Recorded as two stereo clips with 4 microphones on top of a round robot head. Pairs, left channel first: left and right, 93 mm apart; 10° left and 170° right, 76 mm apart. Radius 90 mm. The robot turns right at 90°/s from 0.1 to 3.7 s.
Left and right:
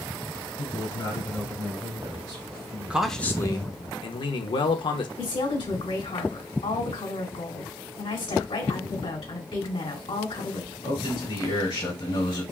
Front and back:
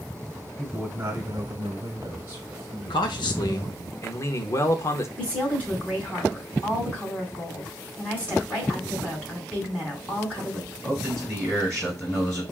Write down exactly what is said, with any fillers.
People would not even open their windows. Cautiously, and leaning well upon the... We sailed into a great harbor, all the color of gold, and I stepped right out of the boat on a big meadow, all covered with... Up into the air shut the nose of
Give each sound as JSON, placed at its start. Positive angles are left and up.
{"t": 0.6, "sound": "a man speaking", "azimuth_deg": 100, "distance_m": 1.2}
{"t": 2.9, "sound": "a man speaking", "azimuth_deg": -15, "distance_m": 0.8}
{"t": 5.2, "sound": "a woman speaking", "azimuth_deg": 80, "distance_m": 3.0}
{"t": 10.8, "sound": "a man speaking", "azimuth_deg": 90, "distance_m": 3.0}